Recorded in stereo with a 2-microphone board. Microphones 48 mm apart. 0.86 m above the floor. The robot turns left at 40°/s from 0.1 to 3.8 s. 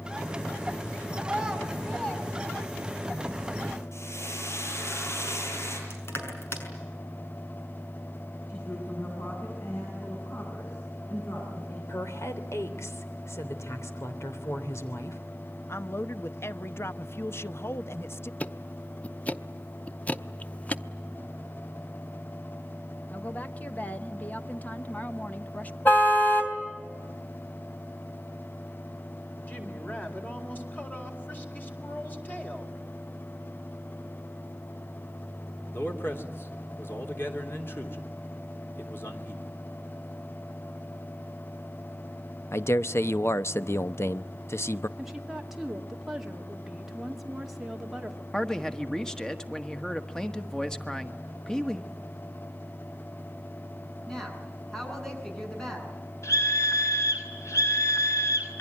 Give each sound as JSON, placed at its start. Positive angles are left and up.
{"t": 1.2, "sound": "a child speaking", "side_deg": -20, "distance_m": 4.5}
{"t": 3.9, "sound": "frying", "side_deg": 65, "distance_m": 8.0}
{"t": 5.9, "sound": "crushing", "side_deg": 55, "distance_m": 6.0}
{"t": 8.5, "sound": "a woman speaking", "side_deg": 65, "distance_m": 8.5}
{"t": 11.9, "sound": "a woman speaking", "side_deg": 70, "distance_m": 3.0}
{"t": 15.7, "sound": "a man speaking", "side_deg": 55, "distance_m": 0.7}
{"t": 18.4, "sound": "ticking", "side_deg": 30, "distance_m": 0.7}
{"t": 23.1, "sound": "a woman speaking", "side_deg": 30, "distance_m": 0.9}
{"t": 25.9, "sound": "a car horn", "side_deg": 35, "distance_m": 3.0}
{"t": 29.5, "sound": "a woman speaking", "side_deg": 35, "distance_m": 4.0}
{"t": 35.7, "sound": "a man speaking", "side_deg": 50, "distance_m": 3.0}
{"t": 42.5, "sound": "a man speaking", "side_deg": 60, "distance_m": 0.7}
{"t": 45.0, "sound": "a woman speaking", "side_deg": -5, "distance_m": 2.5}
{"t": 48.3, "sound": "a man speaking", "side_deg": 10, "distance_m": 1.5}
{"t": 54.1, "sound": "a woman speaking", "side_deg": 10, "distance_m": 9.0}
{"t": 56.2, "sound": "a scream", "side_deg": 75, "distance_m": 5.5}